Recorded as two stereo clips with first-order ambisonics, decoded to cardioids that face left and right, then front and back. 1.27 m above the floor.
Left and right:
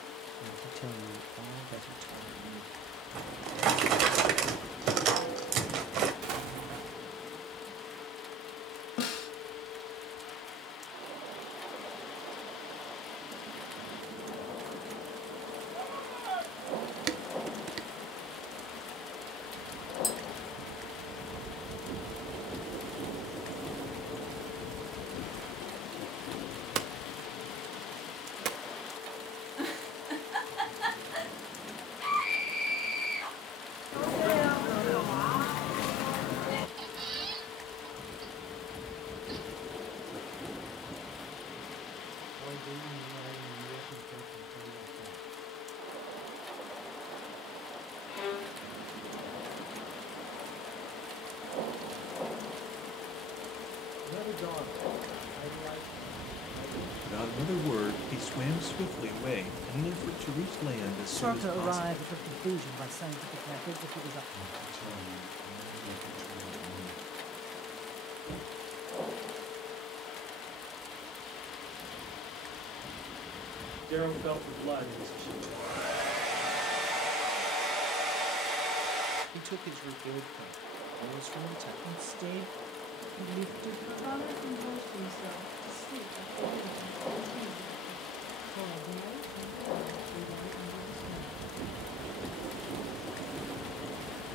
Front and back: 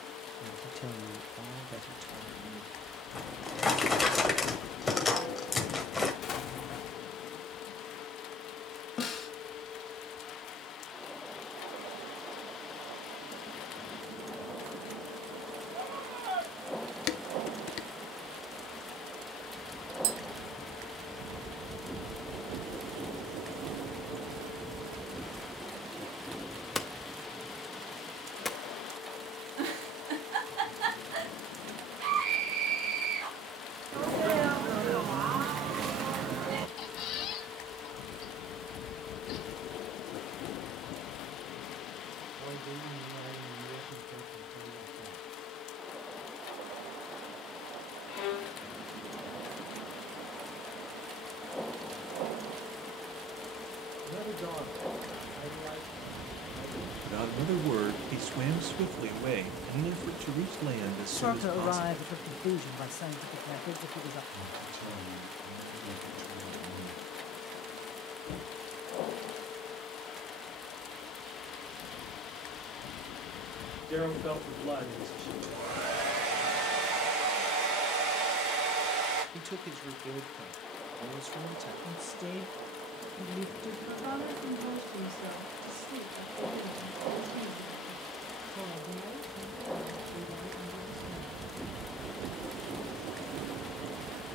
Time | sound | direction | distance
0.4 | a man speaking | 55° left | 0.8 m
3.1 | a drawer | 75° right | 1.4 m
6.2 | an explosion | 60° right | 1.5 m
9.0 | a snare drum | 60° left | 3 m
15.7 | a scream | 155° right | 4 m
17.1 | dishes clattering | 40° right | 0.6 m
20.0 | tapping | 170° left | 0.7 m
26.8 | hammering | 80° right | 0.8 m
29.6 | a giggle | straight behind | 2.5 m
32.0 | a scream | 150° left | 3 m
33.9 | a sneeze | 125° left | 0.6 m
36.8 | a squeak | 30° right | 2.0 m
42.4 | a man speaking | straight behind | 4.5 m
48.1 | a violin | 40° left | 1.0 m
54.0 | a man speaking | 120° left | 1.9 m
57.0 | a man speaking | 160° left | 0.8 m
61.0 | a man speaking | 25° right | 0.9 m
64.3 | a man speaking | 170° left | 6.5 m
68.2 | knocking | 25° right | 1.4 m
73.9 | a man speaking | 100° right | 3.5 m
75.4 | a hair dryer | 160° right | 4.5 m
79.3 | a man speaking | 100° right | 0.9 m
81.8 | a woman speaking | 75° right | 1.1 m
83.9 | a woman speaking | 170° right | 4 m
88.5 | a woman speaking | 100° left | 0.7 m